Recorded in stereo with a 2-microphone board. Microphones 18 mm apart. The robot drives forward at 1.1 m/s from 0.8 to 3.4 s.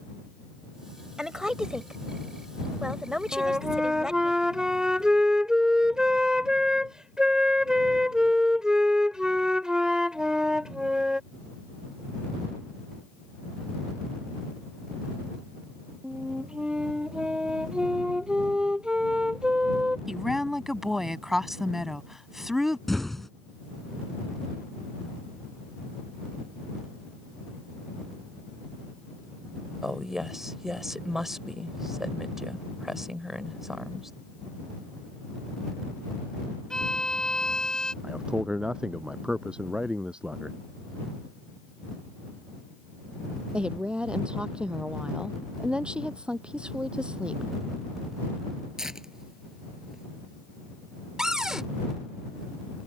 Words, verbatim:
I'm inclined to think. Well, the moment she leaves the city, let me... He ran like a boy across the meadow, through... Oh, yes, yes, it must be, said Mitya, pressing her in his arms. I have told her nothing of my purpose in writing this letter. They had read and talked to her a while, and then she had sunk peacefully to sleep.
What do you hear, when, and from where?
1.2 s a woman speaking: 40° right (ahead or behind); by 4.3 s 45° right (ahead or behind)
3.3 s a flute: 45° right (ahead or behind)
16.0 s a flute: 65° right (ahead or behind)
20.1 s a woman speaking: 20° right (ahead or behind)
22.9 s an explosion: 10° left (ahead or behind)
29.8 s a woman speaking: 20° right (ahead or behind)
36.7 s a violin: 55° left (ahead or behind)
38.0 s a man speaking: 80° right
43.5 s a woman speaking: 80° right
48.8 s tearing paper: 35° right (ahead or behind)
51.2 s a cupboard door: 35° right (ahead or behind)